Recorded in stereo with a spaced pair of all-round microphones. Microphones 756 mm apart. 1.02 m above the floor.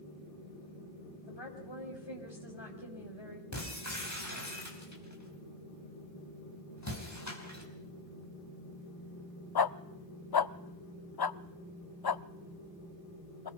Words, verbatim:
The breadth of one of your fingers does not give me a very...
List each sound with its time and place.
1.2 s a woman speaking: 35° left (ahead or behind), 5.5 m
3.5 s breaking glass: 20° left (ahead or behind), 4 m
9.6 s a dog barking: 35° left (ahead or behind), 0.6 m